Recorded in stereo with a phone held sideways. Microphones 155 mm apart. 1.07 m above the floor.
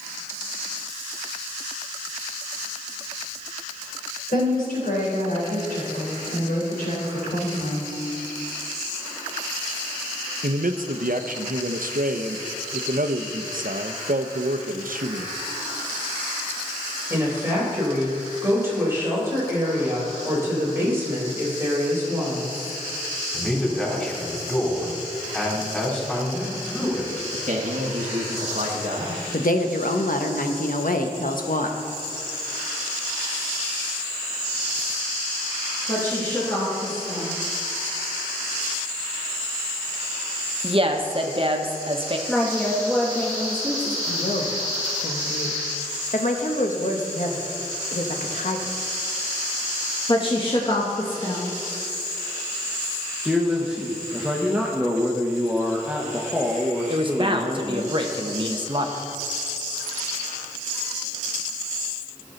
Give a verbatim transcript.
Then Mister Gray got out his checkbook and wrote the check for twenty pounds. In the midst of the action, he went astray and, with another deep sigh, fell to work at his shoeing. In a factory, go to a shelter area or to the basement if there is one. Meet a dash for the door, and as I went through it... Can any of these reasons apply to God? The date of your own letter, nineteen oh eight, tells what? But she shook off the stone. Yes, said Babs, as faint. My dear, the word making is useless. No, thank you. As my temper is worse than ever, it is like a tiger. But she shook off the stone. Dear Lindsay, as I do not know whether you are at the hall or... There was bound to be a break in the meanest light.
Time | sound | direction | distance
4.3 | a woman speaking | 85° left | 4 m
10.4 | a man speaking | 70° right (ahead or behind) | 0.7 m
17.1 | a woman speaking | 15° right (ahead or behind) | 4 m
23.3 | a man speaking | 10° left (ahead or behind) | 3 m
27.3 | a man speaking | 55° right (ahead or behind) | 1.4 m
29.3 | a woman speaking | 75° left (ahead or behind) | 0.9 m
35.9 | a woman speaking | 20° left (ahead or behind) | 2 m
40.6 | a woman speaking | 40° right (ahead or behind) | 1.0 m
42.3 | a woman speaking | 5° left (ahead or behind) | 3 m
44.1 | a woman speaking | 60° left (ahead or behind) | 1.3 m
50.1 | a woman speaking | 35° left (ahead or behind) | 1.2 m
53.2 | a man speaking | 5° right (ahead or behind) | 1.0 m
56.9 | a man speaking | 35° right (ahead or behind) | 1.0 m